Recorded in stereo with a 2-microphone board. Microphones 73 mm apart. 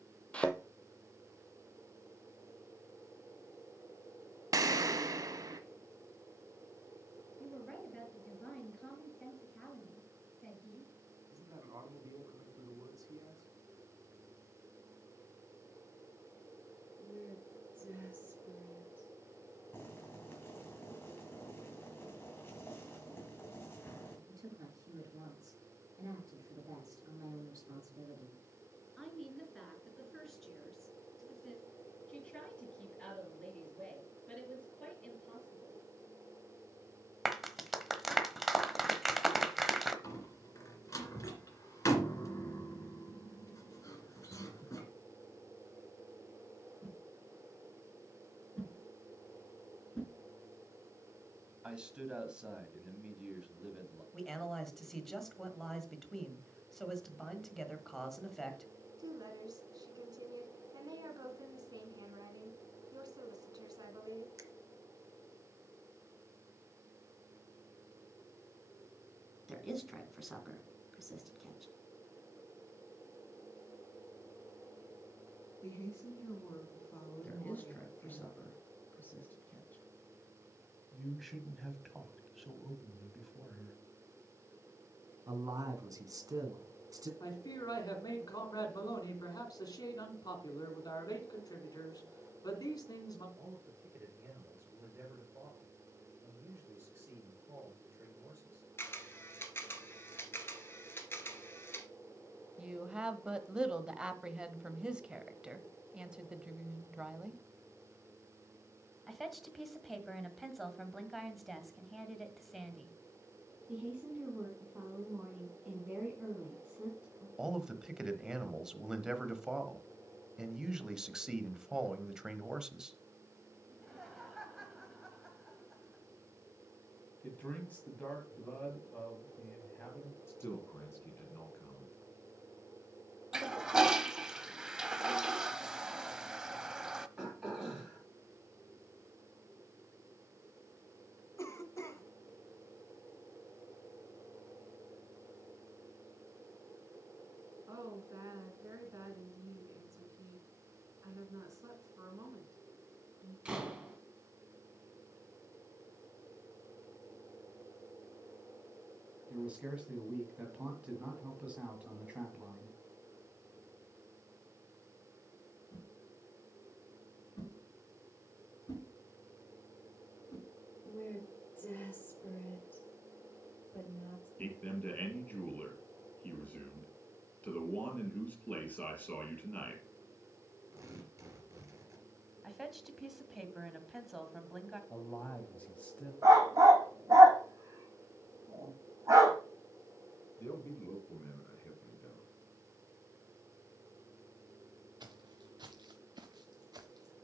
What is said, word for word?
You were right about the divine commonsensicality, said he. Isn't that an automobile running through the woods? He asked. You're desperate. I took my cue at once and acted for the best on my own responsibility. I mean the fact that the first years, as if she tried to keep out of the lady's way, but it was quite impossible. I stood outside in the meteor's livid light. We analyzed to see just what lies between, so as to bind together cause and effect. Two letters, she continued, and they are both in the same handwriting. Your solicitors, I believe. There is tripe for supper, persisted Ketch. We hasten your work following. There is tripe for supper, persisted Ketch. You shouldn't have talked so openly before her. Alive was he still. Still, I fear I have made Comrade Maloney perhaps a shade unpopular with our late contributors, but these things must... All of the picketed animals will endeavor to follow, and usually succeed in calling the trained horses. You have but little to apprehend from his character, answered the dragoon dryly. I fetched a piece of paper and a pencil from Blinkiron's desk and handed it to Sandy. We hastened your work the following morning and very early slipped... All of the picketed animals will endeavor to follow, and usually succeed in following the trained horses. It drinks the dark blood of the inhabitants. Still, Kerensky had no comment. Oh, bad, very bad indeed, answered he. I have not slept for a moment. It was scarcely a week that Taunt did not help us out on the trap line. We're desperate, but not... Take them to any jeweler, he resumed, to the one in whose place I saw you tonight. I fetched a piece of paper and a pencil from Blinkar... Alive was he still... There'll be local men that help me down.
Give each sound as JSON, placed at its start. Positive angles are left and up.
{"t": 0.3, "sound": "a thud", "side_deg": 15, "distance_m": 1.1}
{"t": 4.5, "sound": "an explosion", "side_deg": -55, "distance_m": 0.9}
{"t": 7.4, "sound": "a woman speaking", "side_deg": 5, "distance_m": 4.5}
{"t": 11.3, "sound": "a man speaking", "side_deg": -55, "distance_m": 2.0}
{"t": 17.0, "sound": "a woman speaking", "side_deg": -25, "distance_m": 4.0}
{"t": 19.7, "sound": "boiling", "side_deg": 30, "distance_m": 2.5}
{"t": 24.3, "sound": "a woman speaking", "side_deg": -45, "distance_m": 4.0}
{"t": 29.0, "sound": "a woman speaking", "side_deg": 0, "distance_m": 3.5}
{"t": 32.1, "sound": "a woman speaking", "side_deg": 20, "distance_m": 4.5}
{"t": 37.2, "sound": "a clap", "side_deg": 0, "distance_m": 1.2}
{"t": 40.0, "sound": "a door slam", "side_deg": 45, "distance_m": 2.0}
{"t": 46.8, "sound": "a whoosh", "side_deg": 10, "distance_m": 2.0}
{"t": 51.6, "sound": "a man speaking", "side_deg": -15, "distance_m": 1.4}
{"t": 54.1, "sound": "a man speaking", "side_deg": 5, "distance_m": 1.5}
{"t": 59.0, "sound": "a woman speaking", "side_deg": -65, "distance_m": 2.0}
{"t": 64.4, "sound": "a finger snap", "side_deg": -45, "distance_m": 1.1}
{"t": 69.5, "sound": "a woman speaking", "side_deg": 0, "distance_m": 2.5}
{"t": 75.6, "sound": "a woman speaking", "side_deg": 35, "distance_m": 2.5}
{"t": 77.2, "sound": "a woman speaking", "side_deg": 25, "distance_m": 4.0}
{"t": 80.9, "sound": "a man speaking", "side_deg": 0, "distance_m": 1.9}
{"t": 85.3, "sound": "a man speaking", "side_deg": -55, "distance_m": 2.5}
{"t": 87.2, "sound": "a man speaking", "side_deg": 60, "distance_m": 3.0}
{"t": 93.4, "sound": "a man speaking", "side_deg": -35, "distance_m": 4.5}
{"t": 98.8, "sound": "a camera shutter", "side_deg": 35, "distance_m": 1.6}
{"t": 102.6, "sound": "a woman speaking", "side_deg": -15, "distance_m": 1.0}
{"t": 109.1, "sound": "a woman speaking", "side_deg": 0, "distance_m": 1.6}
{"t": 113.7, "sound": "a woman speaking", "side_deg": -15, "distance_m": 2.0}
{"t": 117.4, "sound": "a man speaking", "side_deg": -10, "distance_m": 1.0}
{"t": 123.7, "sound": "laughter", "side_deg": 0, "distance_m": 1.7}
{"t": 127.2, "sound": "a man speaking", "side_deg": 20, "distance_m": 2.0}
{"t": 130.3, "sound": "a man speaking", "side_deg": 35, "distance_m": 2.5}
{"t": 133.3, "sound": "a toilet flushing", "side_deg": -10, "distance_m": 0.7}
{"t": 137.2, "sound": "throat clearing", "side_deg": -10, "distance_m": 3.5}
{"t": 141.4, "sound": "a cough", "side_deg": 40, "distance_m": 1.8}
{"t": 147.7, "sound": "a woman speaking", "side_deg": -45, "distance_m": 3.5}
{"t": 153.4, "sound": "a door slam", "side_deg": -15, "distance_m": 1.9}
{"t": 159.3, "sound": "a man speaking", "side_deg": -15, "distance_m": 2.0}
{"t": 165.7, "sound": "a whoosh", "side_deg": 60, "distance_m": 3.0}
{"t": 170.8, "sound": "a woman speaking", "side_deg": 25, "distance_m": 3.5}
{"t": 174.4, "sound": "a man speaking", "side_deg": 25, "distance_m": 4.5}
{"t": 180.7, "sound": "tearing paper", "side_deg": -45, "distance_m": 3.0}
{"t": 182.4, "sound": "a woman speaking", "side_deg": -5, "distance_m": 1.8}
{"t": 184.9, "sound": "a man speaking", "side_deg": 20, "distance_m": 1.1}
{"t": 186.2, "sound": "a dog barking", "side_deg": -45, "distance_m": 4.5}
{"t": 190.4, "sound": "a man speaking", "side_deg": 40, "distance_m": 3.0}
{"t": 195.0, "sound": "footsteps", "side_deg": -75, "distance_m": 1.6}